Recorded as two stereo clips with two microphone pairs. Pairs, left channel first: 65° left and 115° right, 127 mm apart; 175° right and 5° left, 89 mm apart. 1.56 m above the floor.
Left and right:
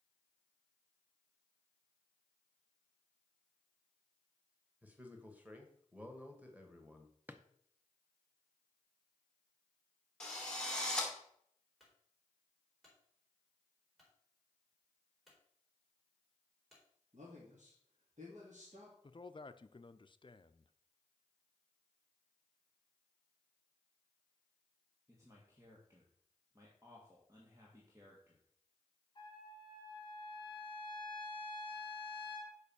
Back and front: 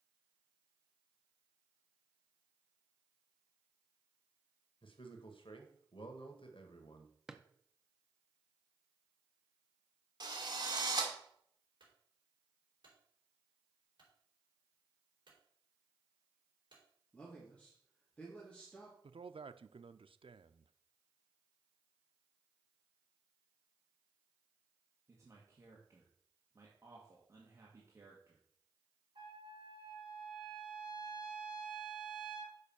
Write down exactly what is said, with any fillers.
His physical strength, well known to everyone. Loving us, they let us stop. But all that you can understand. It's my character, my awful, unhappy character.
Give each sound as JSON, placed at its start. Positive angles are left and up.
{"t": 4.8, "sound": "a man speaking", "azimuth_deg": 165, "distance_m": 1.4}
{"t": 7.3, "sound": "a drawer", "azimuth_deg": -70, "distance_m": 0.6}
{"t": 10.2, "sound": "a drill", "azimuth_deg": -20, "distance_m": 2.0}
{"t": 11.8, "sound": "a clunk", "azimuth_deg": -30, "distance_m": 4.0}
{"t": 17.1, "sound": "a man speaking", "azimuth_deg": -100, "distance_m": 2.0}
{"t": 19.0, "sound": "a man speaking", "azimuth_deg": 10, "distance_m": 0.5}
{"t": 25.1, "sound": "a man speaking", "azimuth_deg": -50, "distance_m": 1.7}
{"t": 29.1, "sound": "a trumpet", "azimuth_deg": 15, "distance_m": 2.0}